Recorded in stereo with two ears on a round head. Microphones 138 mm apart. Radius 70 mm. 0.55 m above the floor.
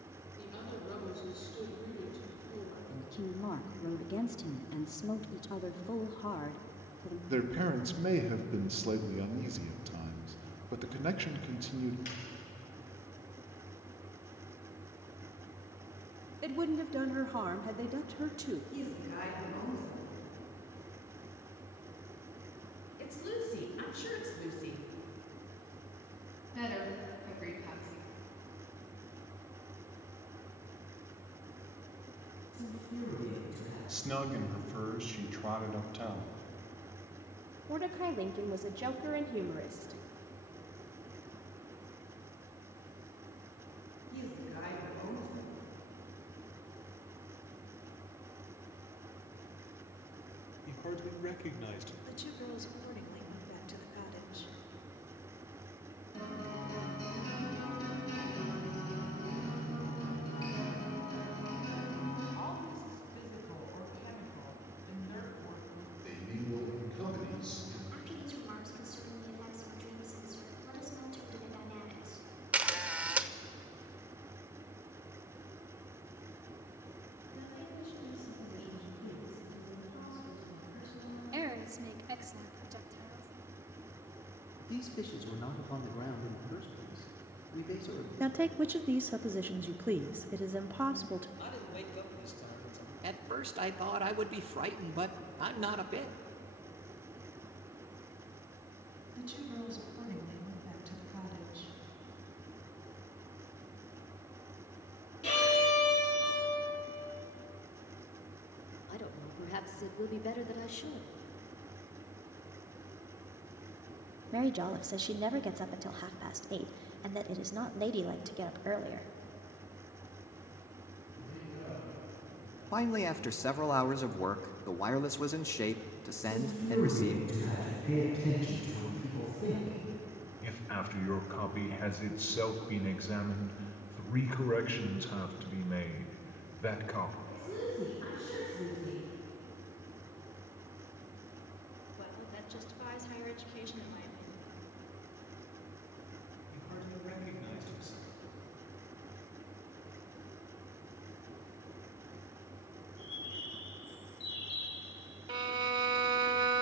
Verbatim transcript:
The other roses stood rooted to the floor. And King Mark rode against him and smote each other full hard. Their parents may have been slightly uneasy at times, but the connection continued. It wouldn't have done her harm had they ducked her too. He is the guy who owns them. It's Lucy. I'm sure it's Lucy. Better, agreed Patsy. Snug in her furs, she trotted uptown. Mordecai Lincoln was a joker and humorist. He is the guy who owns them. He hardly recognized her. The two girls accordingly went back to the cottage. All this is physical or chemical, and therefore they mingle in companies. After these remarks concerning the effects of dream sensor, let us now turn to the dynamics. Arrows make excellent projectiles. These fishes were not upon the ground in the first place. We base our... Now take which of these suppositions you please. It is impossible to... I didn't wake up this tiresome. At first I thought I would be frightened, but I'm not a bit. The two girls accordingly went back to the cottage. I don't know. Perhaps it will be better that I should. Mary Jolliffe says she never gets up until half past eight, and that it is not ladylike to get up earlier. Finally, after several hours of work, the wireless was in shape to send and receive. To have to pay attention to what people think. If after your copy has itself been examined, three corrections have to be made. That copy. It's Lucy. I'm sure it's Lucy. Well, that justifies higher education in my opinion. He hardly recognized himself.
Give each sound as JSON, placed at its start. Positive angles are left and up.
{"t": 0.4, "sound": "a woman speaking", "side_deg": 30, "distance_m": 7.0}
{"t": 2.9, "sound": "a woman speaking", "side_deg": 25, "distance_m": 0.9}
{"t": 7.3, "sound": "a man speaking", "side_deg": -40, "distance_m": 1.1}
{"t": 12.1, "sound": "a squeak", "side_deg": 55, "distance_m": 5.0}
{"t": 16.4, "sound": "a woman speaking", "side_deg": -25, "distance_m": 0.8}
{"t": 18.7, "sound": "a woman speaking", "side_deg": 50, "distance_m": 6.5}
{"t": 23.0, "sound": "a woman speaking", "side_deg": 70, "distance_m": 2.5}
{"t": 26.6, "sound": "a woman speaking", "side_deg": 5, "distance_m": 4.0}
{"t": 32.5, "sound": "a man speaking", "side_deg": 75, "distance_m": 5.0}
{"t": 33.9, "sound": "a man speaking", "side_deg": -5, "distance_m": 2.0}
{"t": 37.7, "sound": "a woman speaking", "side_deg": -25, "distance_m": 1.0}
{"t": 44.1, "sound": "a woman speaking", "side_deg": 80, "distance_m": 10.0}
{"t": 50.7, "sound": "a man speaking", "side_deg": 45, "distance_m": 1.1}
{"t": 52.0, "sound": "a woman speaking", "side_deg": 55, "distance_m": 1.9}
{"t": 56.1, "sound": "a guitar", "side_deg": 25, "distance_m": 9.0}
{"t": 62.4, "sound": "a woman speaking", "side_deg": 30, "distance_m": 4.0}
{"t": 66.0, "sound": "a man speaking", "side_deg": 5, "distance_m": 7.5}
{"t": 67.9, "sound": "a woman speaking", "side_deg": -5, "distance_m": 4.5}
{"t": 72.5, "sound": "a camera shutter", "side_deg": -10, "distance_m": 0.8}
{"t": 77.3, "sound": "a woman speaking", "side_deg": 60, "distance_m": 7.0}
{"t": 81.3, "sound": "a woman speaking", "side_deg": -25, "distance_m": 0.9}
{"t": 84.6, "sound": "a man speaking", "side_deg": 25, "distance_m": 1.4}
{"t": 88.2, "sound": "a woman speaking", "side_deg": -15, "distance_m": 0.7}
{"t": 91.4, "sound": "a man speaking", "side_deg": 45, "distance_m": 3.0}
{"t": 93.0, "sound": "a man speaking", "side_deg": -40, "distance_m": 0.8}
{"t": 99.1, "sound": "a woman speaking", "side_deg": -10, "distance_m": 4.0}
{"t": 105.2, "sound": "a violin", "side_deg": 45, "distance_m": 8.0}
{"t": 108.9, "sound": "a woman speaking", "side_deg": 50, "distance_m": 1.0}
{"t": 114.3, "sound": "a woman speaking", "side_deg": -25, "distance_m": 0.7}
{"t": 121.1, "sound": "a man speaking", "side_deg": 25, "distance_m": 8.5}
{"t": 122.7, "sound": "a man speaking", "side_deg": 20, "distance_m": 0.6}
{"t": 126.2, "sound": "a man speaking", "side_deg": 40, "distance_m": 4.0}
{"t": 130.4, "sound": "a man speaking", "side_deg": 15, "distance_m": 1.7}
{"t": 137.3, "sound": "a woman speaking", "side_deg": 25, "distance_m": 5.5}
{"t": 142.0, "sound": "a woman speaking", "side_deg": 60, "distance_m": 2.0}
{"t": 146.5, "sound": "a man speaking", "side_deg": 80, "distance_m": 6.0}
{"t": 153.0, "sound": "a bird", "side_deg": 80, "distance_m": 5.5}
{"t": 155.3, "sound": "a violin", "side_deg": -30, "distance_m": 1.0}